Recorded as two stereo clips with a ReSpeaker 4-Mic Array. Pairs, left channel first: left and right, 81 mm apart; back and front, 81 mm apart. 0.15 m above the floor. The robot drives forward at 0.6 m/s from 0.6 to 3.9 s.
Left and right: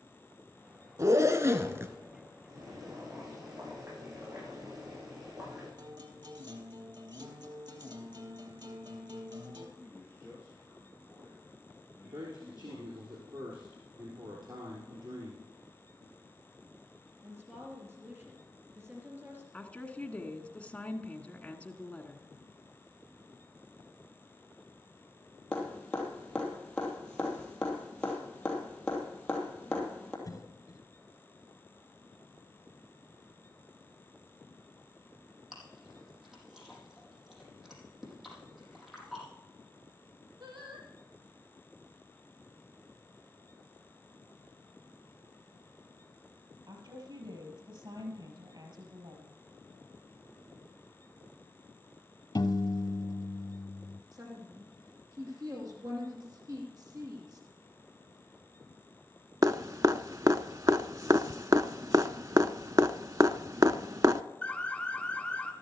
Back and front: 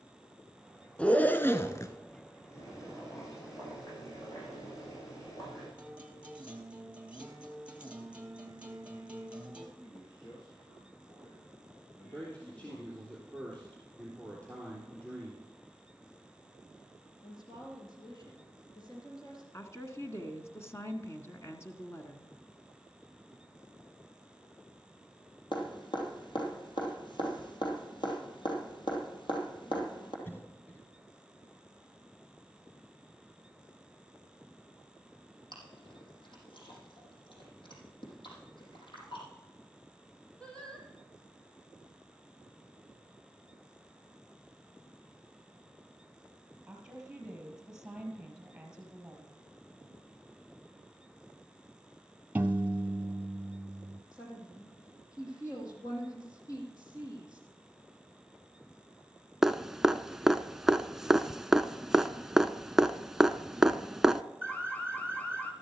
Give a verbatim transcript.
Greatest achievement was at first, and for a time, a dream. And swallowing solution. The symptoms are... After a few days, the sign painter answered the letter. After a few days, the sign painter answered the letter. Suddenly, he feels one of his feet seized.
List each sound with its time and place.
1.0 s a zipper: 110° right, 1.0 m; by 1.9 s 140° right, 1.3 m
2.5 s boiling: 125° right, 8 m; by 5.7 s 130° right, 8.5 m
5.8 s a guitar: 75° right, 2 m
9.8 s a man speaking: 150° right, 5.5 m
12.0 s a man speaking: 105° right, 3.5 m
17.2 s a woman speaking: 150° right, 3.5 m
19.5 s a woman speaking: 155° left, 1.3 m
25.5 s dripping: 170° left, 3 m
30.2 s a cough: 120° left, 2.5 m
35.5 s chewing: 175° right, 4.5 m
40.4 s singing: 105° right, 3 m
46.7 s a woman speaking: 80° right, 3.5 m
52.4 s a piano: 70° left, 0.7 m
54.1 s a woman speaking: 135° right, 5.5 m
59.4 s dripping: 80° right, 0.5 m
64.4 s an alarm: 150° left, 2 m